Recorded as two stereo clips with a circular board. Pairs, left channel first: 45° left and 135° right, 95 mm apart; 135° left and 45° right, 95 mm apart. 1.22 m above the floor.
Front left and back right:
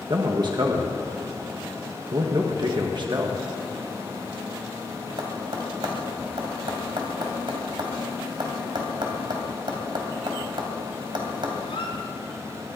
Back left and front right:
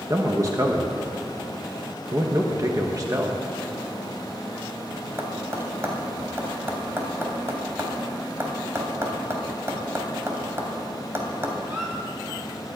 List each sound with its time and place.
0.1 s a man speaking: 95° right, 1.2 m
5.2 s tapping: 105° right, 2.5 m
11.7 s a squeak: 20° left, 6.5 m